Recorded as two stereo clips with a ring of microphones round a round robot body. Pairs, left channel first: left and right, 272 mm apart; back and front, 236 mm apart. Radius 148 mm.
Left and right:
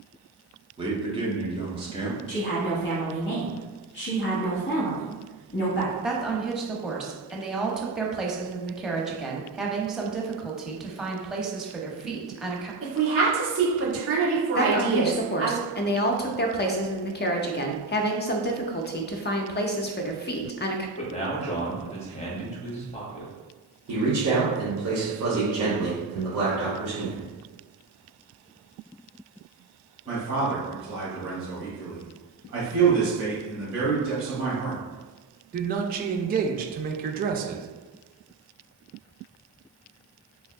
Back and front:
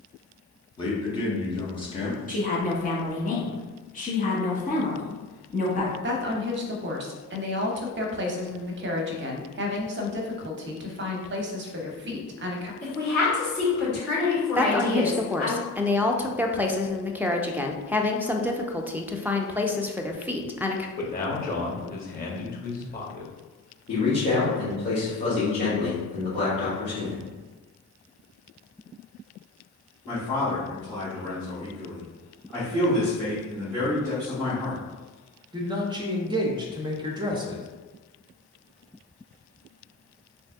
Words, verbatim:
Late again, you young scamp. She had no family name. She had no family. No back. Beth unhitched the horse, and they all took their places in the carriage again, having some difficulty to find places for their feet on account. If we had to seek paternity for Beth ideas, unhitched the horse, I... and they all took their places in the carriage again, having some difficulty to find places for their feet on account. But now John put his hand into his pocket. He reached out and placed Fuzzy gently in the Black Doctor's hand. My father, replied Lorenzo eagerly. I feel this fate in the very depths of my heart. Did not she engage to make your dresses?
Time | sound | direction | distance
0.8 | a man speaking | 140° right | 0.9 m
2.3 | a woman speaking | 130° left | 1.2 m
6.0 | a woman speaking | 5° right | 0.7 m
12.8 | a woman speaking | 130° right | 1.8 m
14.6 | a woman speaking | 80° left | 0.5 m
21.0 | a man speaking | 145° left | 1.0 m
23.9 | a man speaking | 115° right | 1.5 m
30.1 | a man speaking | 95° right | 1.7 m
35.5 | a man speaking | 60° right | 0.5 m